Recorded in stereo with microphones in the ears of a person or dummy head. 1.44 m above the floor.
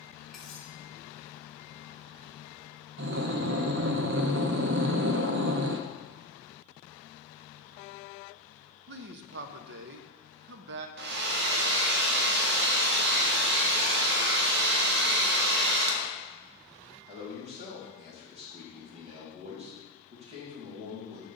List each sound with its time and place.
0.3 s cutlery clinking: centre (ahead or behind), 1.0 m
3.0 s breathing: 60° right (ahead or behind), 0.5 m
8.9 s a man speaking: 60° right (ahead or behind), 0.6 m
11.0 s a hair dryer: 65° right (ahead or behind), 0.8 m
17.1 s a man speaking: 30° right (ahead or behind), 2.5 m